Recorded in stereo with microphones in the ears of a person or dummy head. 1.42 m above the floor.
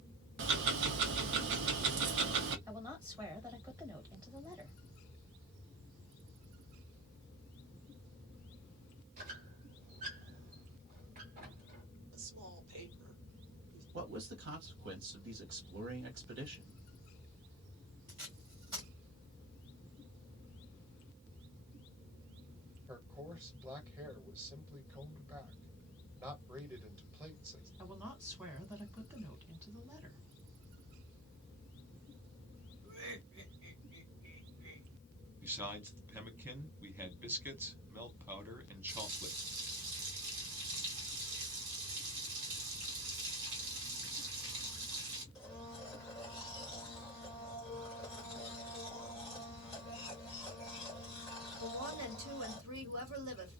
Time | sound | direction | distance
0.4 | ticking | 65° right (ahead or behind) | 0.6 m
2.7 | a woman speaking | 15° right (ahead or behind) | 1.3 m
9.2 | a squeak | 40° right (ahead or behind) | 1.0 m
12.1 | a woman speaking | 75° right (ahead or behind) | 1.2 m
13.9 | a man speaking | 65° right (ahead or behind) | 1.0 m
18.1 | tape being pulled | 20° right (ahead or behind) | 1.4 m
22.9 | a man speaking | 15° right (ahead or behind) | 0.9 m
27.8 | a woman speaking | 10° right (ahead or behind) | 1.4 m
32.8 | laughter | 65° right (ahead or behind) | 1.2 m
35.4 | a man speaking | 10° right (ahead or behind) | 1.1 m
38.9 | a running tap | 70° right (ahead or behind) | 1.5 m
45.4 | a blender | centre (ahead or behind) | 1.0 m
51.6 | a woman speaking | 85° right | 1.1 m